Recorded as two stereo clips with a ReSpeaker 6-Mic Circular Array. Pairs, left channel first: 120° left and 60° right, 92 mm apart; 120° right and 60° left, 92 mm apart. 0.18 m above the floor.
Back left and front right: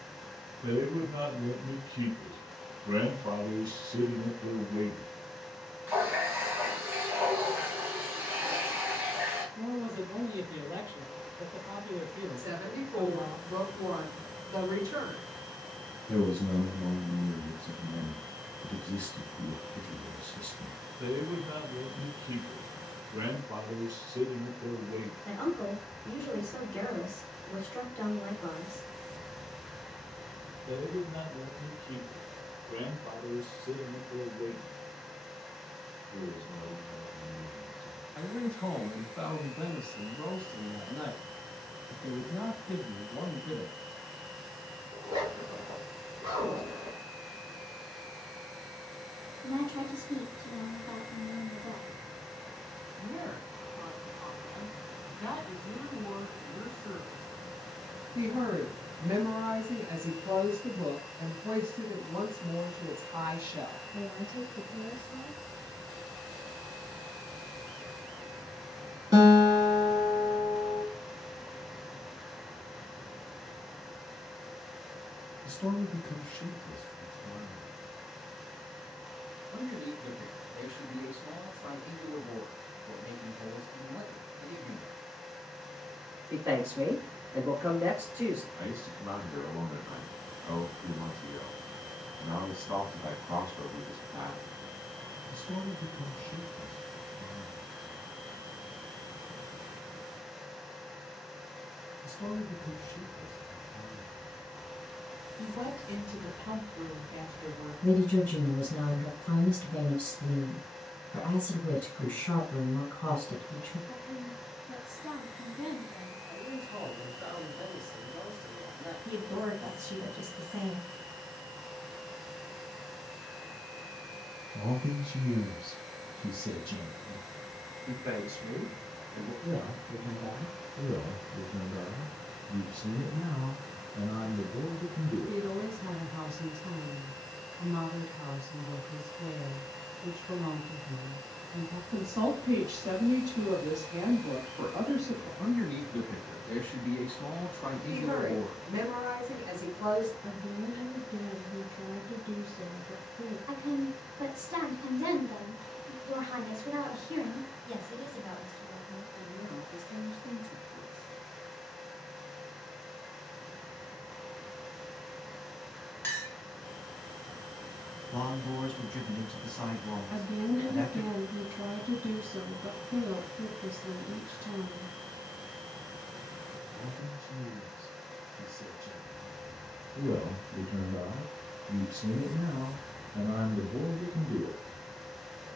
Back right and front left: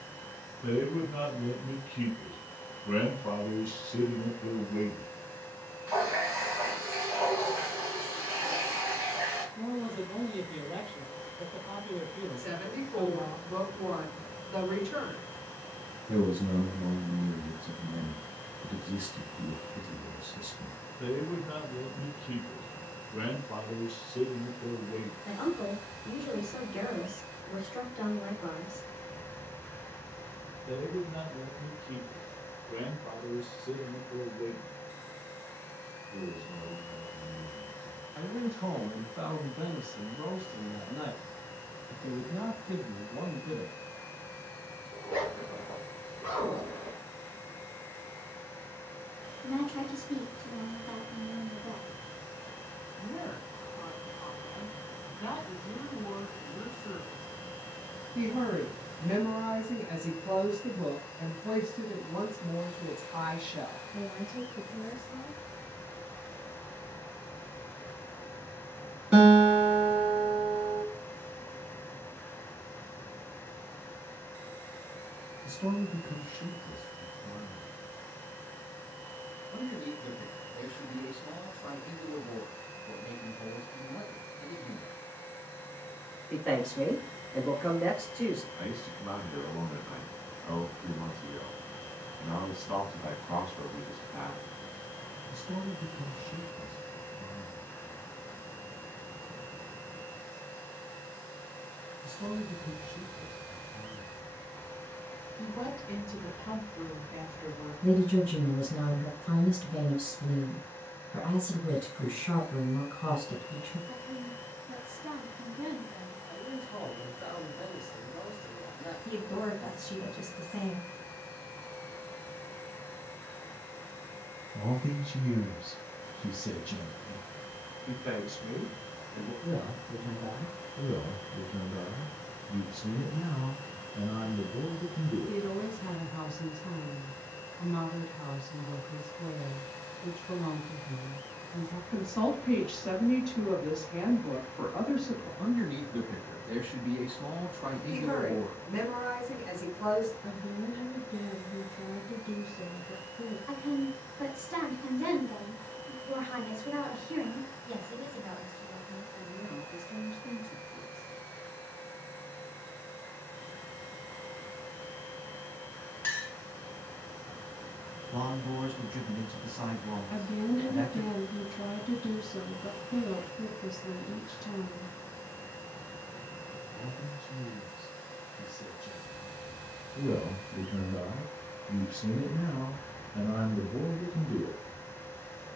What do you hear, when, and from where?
0.6 s a man speaking: 60° right, 2 m
5.9 s a running tap: straight ahead, 1.1 m
9.6 s a man speaking: 55° right, 1.3 m
12.4 s a woman speaking: 30° right, 2 m
16.1 s a man speaking: 75° left, 1.0 m
21.0 s a man speaking: 40° right, 2 m
25.2 s a woman speaking: 165° left, 1.2 m
30.6 s a man speaking: 70° right, 1.5 m
36.1 s a man speaking: 75° left, 1.5 m
38.1 s a man speaking: 65° left, 1.0 m
44.9 s a zipper: 55° right, 2 m
49.4 s a woman speaking: 35° right, 1.9 m
53.0 s a woman speaking: 165° right, 1.4 m
58.1 s a woman speaking: 20° right, 2 m
63.9 s a woman speaking: 135° left, 1.4 m
69.1 s a guitar: 20° right, 1.8 m
75.4 s a man speaking: 60° left, 1.0 m
79.5 s a man speaking: 85° right, 1.0 m
86.3 s a man speaking: 45° right, 1.8 m
88.6 s a man speaking: 15° right, 2 m
95.3 s a man speaking: 85° left, 1.2 m
102.0 s a man speaking: 105° left, 1.3 m
105.4 s a woman speaking: 70° right, 1.9 m
107.8 s a woman speaking: 175° right, 1.6 m
113.9 s a woman speaking: 25° left, 1.7 m
116.3 s a man speaking: 165° right, 1.3 m
119.0 s a woman speaking: 95° right, 1.5 m
124.5 s a man speaking: 45° right, 2 m
127.9 s a man speaking: 30° right, 1.6 m
129.4 s a man speaking: 5° left, 1.8 m
130.8 s a man speaking: 165° left, 1.3 m
135.3 s a woman speaking: 75° right, 1.8 m
141.9 s a woman speaking: 40° right, 1.3 m
145.4 s a man speaking: 85° left, 1.0 m
147.9 s a woman speaking: 30° right, 1.8 m
150.2 s a woman speaking: 80° right, 1.8 m
153.5 s a woman speaking: 65° right, 2.0 m
157.7 s a woman speaking: 50° left, 1.4 m
159.2 s a woman speaking: 40° right, 1.9 m
166.0 s a clink: straight behind, 1.0 m
168.1 s a man speaking: 60° left, 1.1 m
170.1 s a woman speaking: 115° right, 1.3 m
176.7 s a man speaking: 15° right, 2 m
179.9 s a man speaking: 50° right, 2.5 m